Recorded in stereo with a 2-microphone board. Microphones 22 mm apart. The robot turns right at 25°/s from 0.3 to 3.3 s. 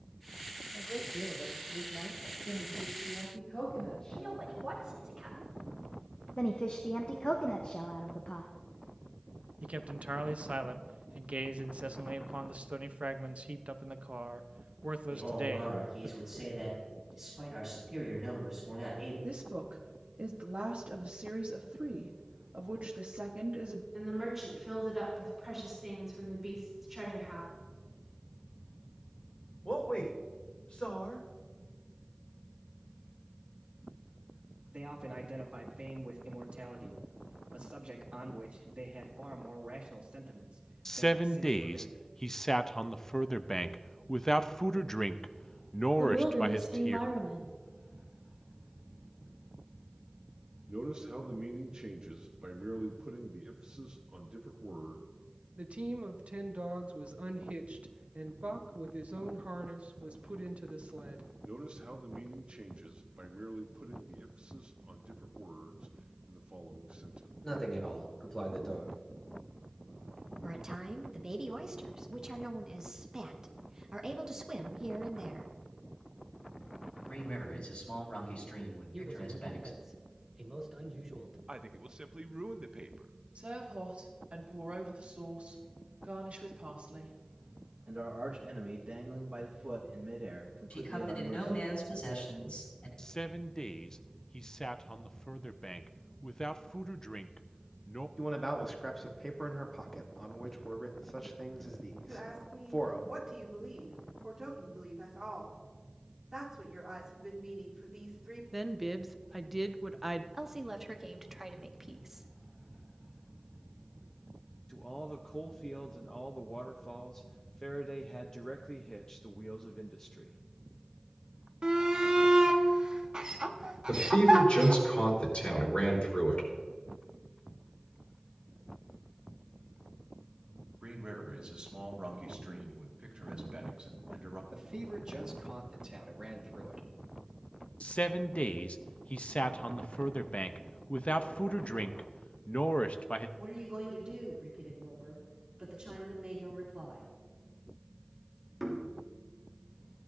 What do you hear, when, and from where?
0.7 s a man speaking: 20° left, 2.0 m; by 2.4 s 65° left, 2.0 m
2.5 s a woman speaking: 60° left (ahead or behind), 2.5 m; by 5.0 s 40° left (ahead or behind), 2.5 m
4.2 s a woman speaking: 20° right (ahead or behind), 1.7 m
6.4 s a woman speaking: 60° left (ahead or behind), 0.8 m
9.6 s a man speaking: 80° right, 0.7 m
15.1 s a man speaking: centre (ahead or behind), 5.5 m
19.2 s a woman speaking: 80° right, 1.1 m
23.9 s a woman speaking: 10° right (ahead or behind), 3.5 m
29.6 s a man speaking: 60° left (ahead or behind), 4 m
34.7 s a man speaking: 70° right (ahead or behind), 2 m
40.9 s a man speaking: 20° left (ahead or behind), 0.5 m
46.0 s a woman speaking: 35° right (ahead or behind), 2 m
50.7 s a man speaking: 40° right (ahead or behind), 1.0 m
55.6 s a woman speaking: 85° right, 1.1 m
61.4 s a man speaking: 55° right (ahead or behind), 1.1 m
67.4 s a man speaking: 25° left (ahead or behind), 3 m
70.4 s a woman speaking: 30° right (ahead or behind), 1.4 m
77.1 s a man speaking: 70° left (ahead or behind), 4.5 m
78.9 s a man speaking: 15° right (ahead or behind), 1.9 m
81.5 s a man speaking: 40° right (ahead or behind), 0.7 m
83.3 s a woman speaking: 80° right, 2 m
87.9 s a man speaking: 75° right (ahead or behind), 1.5 m
90.7 s a man speaking: 70° left (ahead or behind), 6 m
93.0 s a man speaking: 25° left (ahead or behind), 0.5 m
98.2 s a man speaking: 10° left (ahead or behind), 1.1 m
102.1 s a woman speaking: 20° right (ahead or behind), 3.5 m
108.5 s a woman speaking: 5° right (ahead or behind), 0.6 m
110.3 s a woman speaking: 15° right (ahead or behind), 1.1 m
114.7 s a man speaking: 25° left (ahead or behind), 0.7 m
121.6 s a shout: 35° right (ahead or behind), 1.3 m
123.9 s a man speaking: 65° left (ahead or behind), 4 m
130.8 s a man speaking: 50° right (ahead or behind), 1.9 m
134.5 s a man speaking: 30° right (ahead or behind), 2.0 m
137.8 s a man speaking: 75° left (ahead or behind), 0.7 m
143.4 s a woman speaking: 50° right (ahead or behind), 2.5 m
148.6 s knocking: 10° left (ahead or behind), 3 m